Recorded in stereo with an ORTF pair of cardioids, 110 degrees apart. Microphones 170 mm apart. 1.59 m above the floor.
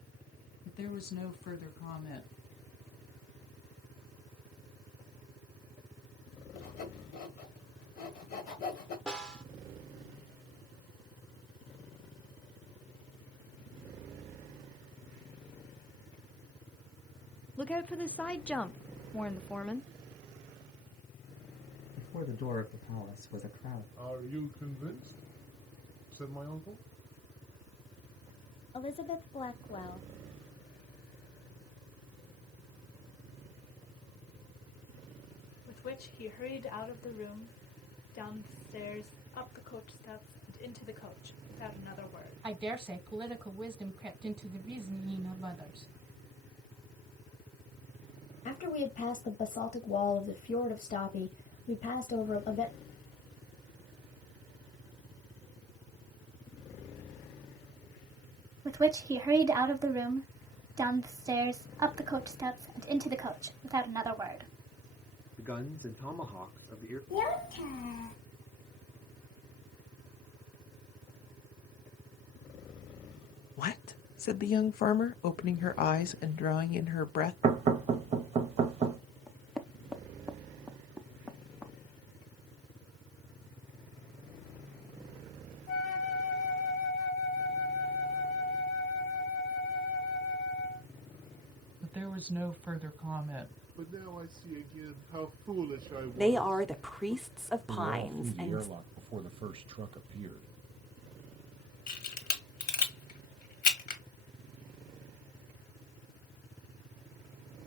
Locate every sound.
0.7 s a woman speaking: 65° left, 1.4 m
6.5 s sawing: 65° left, 1.3 m
9.1 s a snare drum: 5° left, 0.9 m
17.6 s a woman speaking: 5° left, 0.5 m
22.0 s a man speaking: 65° left, 1.4 m
24.0 s a man speaking: 5° left, 1.0 m
28.7 s a woman speaking: 35° left, 0.8 m
35.7 s a woman speaking: 65° left, 1.2 m
42.4 s a woman speaking: 10° right, 1.2 m
48.5 s a woman speaking: 60° left, 1.2 m
58.6 s a woman speaking: 20° right, 0.9 m
65.4 s a man speaking: 10° left, 0.7 m
67.1 s a child speaking: 65° left, 1.5 m
73.6 s a woman speaking: 65° left, 0.6 m
77.4 s knocking: 40° right, 0.7 m
79.3 s knocking: straight ahead, 0.7 m
85.7 s a flute: 65° left, 1.4 m
91.8 s a woman speaking: 10° right, 1.2 m
93.8 s a man speaking: 25° right, 0.6 m
96.2 s a woman speaking: straight ahead, 0.8 m
97.7 s a man speaking: 35° right, 0.7 m
101.9 s a camera shutter: 60° left, 1.2 m